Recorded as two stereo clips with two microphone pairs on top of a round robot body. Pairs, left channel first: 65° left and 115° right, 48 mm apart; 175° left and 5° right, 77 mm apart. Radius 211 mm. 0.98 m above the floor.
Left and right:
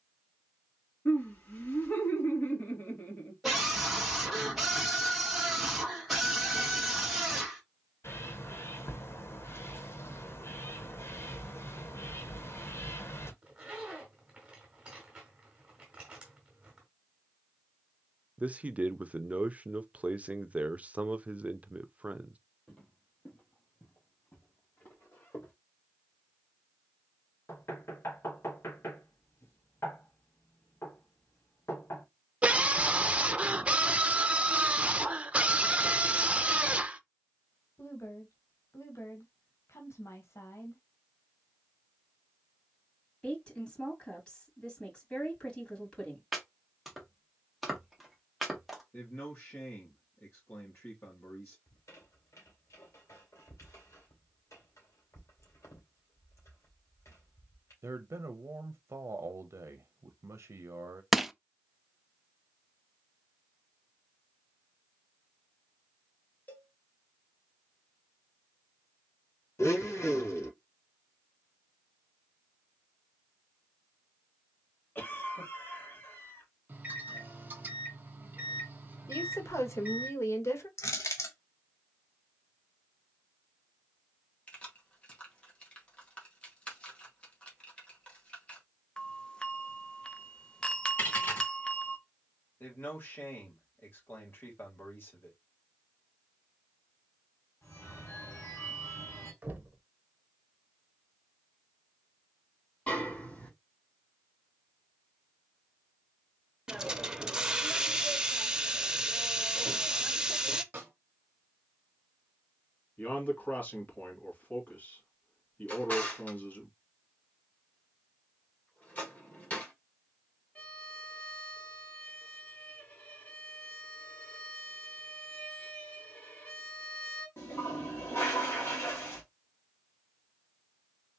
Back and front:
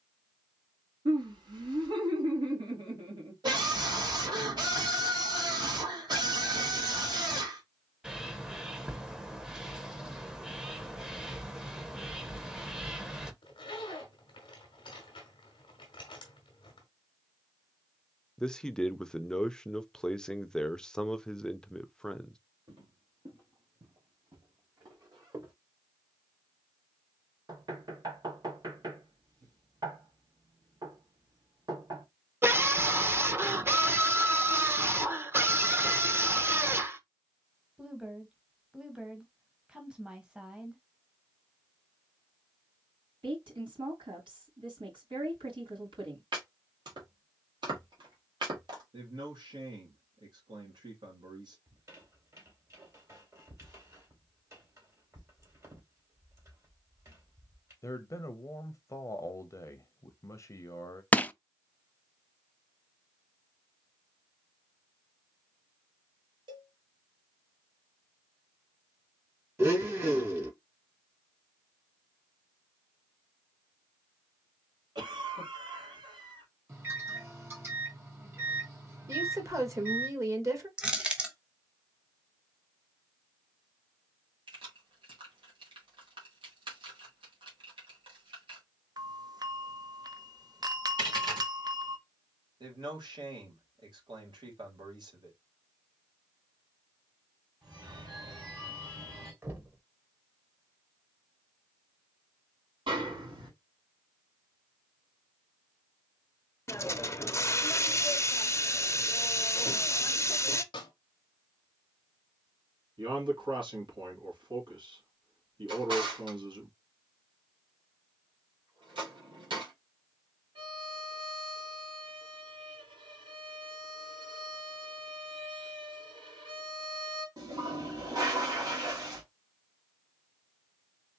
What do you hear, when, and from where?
1.1 s laughter: 15° left, 2.5 m
3.4 s a scream: 30° right, 1.8 m
8.0 s a bird: 85° left, 1.1 m
13.4 s a zipper: 170° left, 0.9 m
18.4 s a man speaking: 135° right, 0.8 m
22.7 s footsteps: 5° right, 1.7 m; by 25.5 s 35° left, 3 m
27.5 s knocking: 35° left, 1.5 m
32.4 s a scream: 65° right, 1.0 m
37.8 s a woman speaking: 80° left, 1.2 m
43.2 s a woman speaking: 5° right, 3 m
46.3 s chopping: 25° right, 1.5 m
48.9 s a man speaking: 15° left, 2.5 m
51.7 s a squeak: 50° left, 2.5 m
57.8 s a man speaking: 135° right, 0.6 m
61.1 s crushing: 170° left, 0.7 m
66.5 s a cowbell: 10° left, 0.7 m
69.6 s a blender: 55° left, 2 m
75.0 s a cough: 15° left, 3 m
76.7 s a microwave: 65° right, 1.4 m
79.1 s a woman speaking: 50° left, 1.9 m
80.8 s crushing: 75° left, 0.8 m
84.5 s keys jangling: straight ahead, 1.8 m
89.0 s a doorbell: 5° right, 1.0 m
91.0 s a dropped coin: 20° left, 3 m
92.6 s a man speaking: 20° left, 3 m
97.6 s a phone ringing: 35° left, 3 m
99.4 s knocking: 65° right, 1.2 m
102.9 s a snare drum: 5° left, 3.5 m
106.7 s a hiss: straight behind, 0.9 m
110.7 s a snare drum: 165° right, 0.7 m
113.0 s a man speaking: 10° left, 2.5 m
115.7 s a drawer: 10° left, 1.9 m
120.5 s a violin: 5° left, 3 m
127.4 s a toilet flushing: 30° left, 1.0 m